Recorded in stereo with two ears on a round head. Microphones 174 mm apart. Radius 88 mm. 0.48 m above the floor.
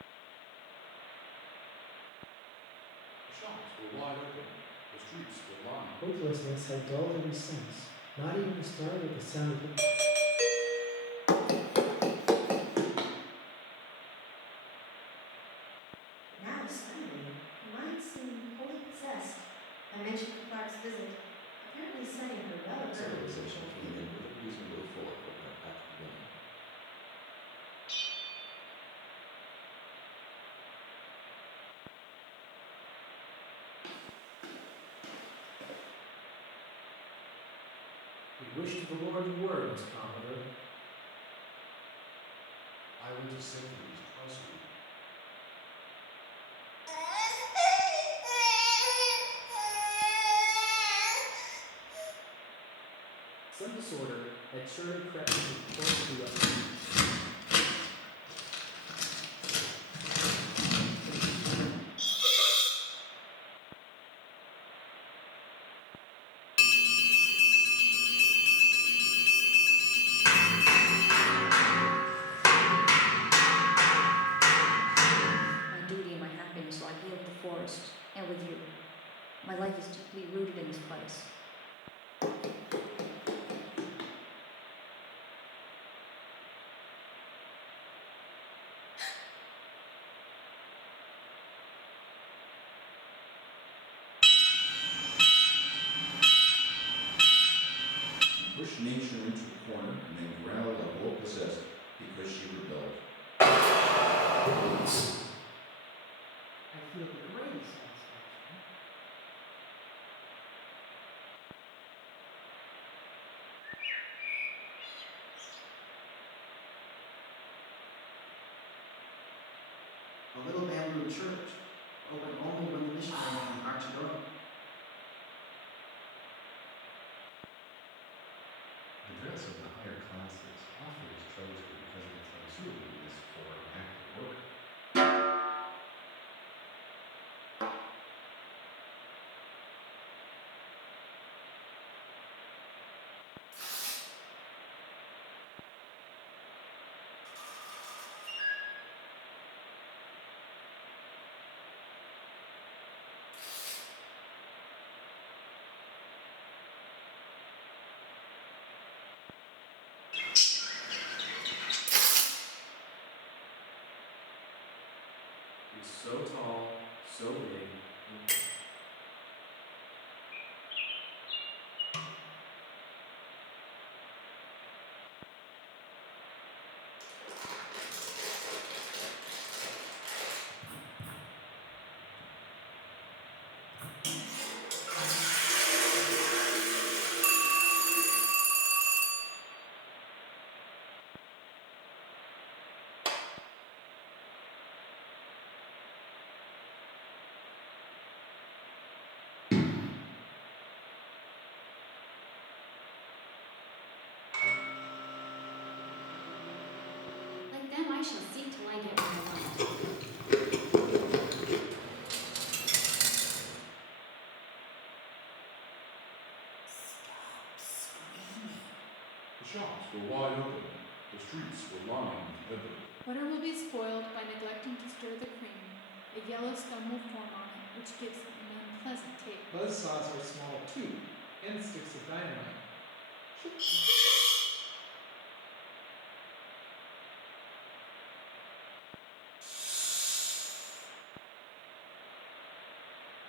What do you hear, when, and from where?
3.3 s a man speaking: 50° right (ahead or behind), 2 m; by 5.9 s 45° left (ahead or behind), 1.8 m
6.0 s a man speaking: 15° left (ahead or behind), 1.4 m
9.8 s a doorbell: 10° right (ahead or behind), 1.2 m
11.3 s running footsteps: 60° left (ahead or behind), 0.9 m; by 13.1 s 25° right (ahead or behind), 1.6 m
16.3 s a woman speaking: 50° left (ahead or behind), 3 m
22.9 s a man speaking: 35° left (ahead or behind), 1.3 m
27.9 s a bell: 30° left (ahead or behind), 1.0 m
33.8 s footsteps: 75° right (ahead or behind), 2 m; by 35.9 s 35° right (ahead or behind), 1.9 m
38.4 s a man speaking: 25° right (ahead or behind), 1.5 m
43.0 s a man speaking: centre (ahead or behind), 3.5 m
46.9 s a baby crying: centre (ahead or behind), 0.7 m
53.5 s a man speaking: 25° left (ahead or behind), 1.0 m
55.3 s scissors: 80° left, 0.9 m
62.0 s a hiss: 5° left (ahead or behind), 0.6 m
66.6 s an alarm: 65° left (ahead or behind), 1.1 m
70.2 s hammering: 15° left (ahead or behind), 0.6 m
75.7 s a woman speaking: 5° left (ahead or behind), 0.8 m
82.2 s running footsteps: 35° left (ahead or behind), 0.8 m; by 84.1 s 65° left (ahead or behind), 1.5 m
89.0 s a gasp: 55° left (ahead or behind), 0.6 m
94.2 s an alarm: 5° left (ahead or behind), 0.6 m
98.4 s a man speaking: 60° right (ahead or behind), 3.5 m
103.4 s a drill: 10° left (ahead or behind), 2.5 m
106.7 s a man speaking: 75° left (ahead or behind), 2.5 m
113.6 s a bird: 35° left (ahead or behind), 0.6 m
120.3 s a man speaking: 65° left (ahead or behind), 3 m
123.1 s whispering: 20° right (ahead or behind), 1.3 m
129.0 s a man speaking: 20° left (ahead or behind), 3 m
134.9 s a snare drum: 55° right (ahead or behind), 3 m
137.6 s a thud: 20° right (ahead or behind), 1.5 m
143.5 s tearing paper: 65° right (ahead or behind), 3.5 m
147.2 s a camera shutter: 5° left (ahead or behind), 3 m
153.3 s tearing paper: 40° left (ahead or behind), 1.4 m
160.1 s a bird: 55° left (ahead or behind), 0.9 m
161.9 s tearing paper: 40° right (ahead or behind), 0.6 m
165.7 s a man speaking: 50° left (ahead or behind), 3 m
168.3 s a bell: centre (ahead or behind), 1.0 m
170.3 s a bird: 45° left (ahead or behind), 0.8 m
171.9 s a snare drum: 35° left (ahead or behind), 0.7 m
177.0 s crumpling: 25° right (ahead or behind), 1.9 m
180.5 s writing: 80° right, 1.2 m
184.0 s a toilet flushing: 55° right (ahead or behind), 1.6 m
187.2 s a phone ringing: 15° right (ahead or behind), 1.1 m
193.1 s a clap: 25° right (ahead or behind), 0.8 m
199.5 s an explosion: centre (ahead or behind), 2.5 m
204.3 s a microwave: 20° right (ahead or behind), 1.0 m
207.5 s a woman speaking: 50° right (ahead or behind), 1.3 m
209.0 s chewing: 40° left (ahead or behind), 0.6 m
211.7 s a dropped coin: 55° right (ahead or behind), 0.6 m
216.7 s whispering: 35° left (ahead or behind), 1.2 m
219.4 s a man speaking: 40° right (ahead or behind), 1.5 m
223.1 s a woman speaking: 30° left (ahead or behind), 0.8 m
229.5 s a woman speaking: 30° right (ahead or behind), 1.1 m
233.6 s a hiss: 40° left (ahead or behind), 1.3 m
239.4 s a hiss: 5° right (ahead or behind), 0.6 m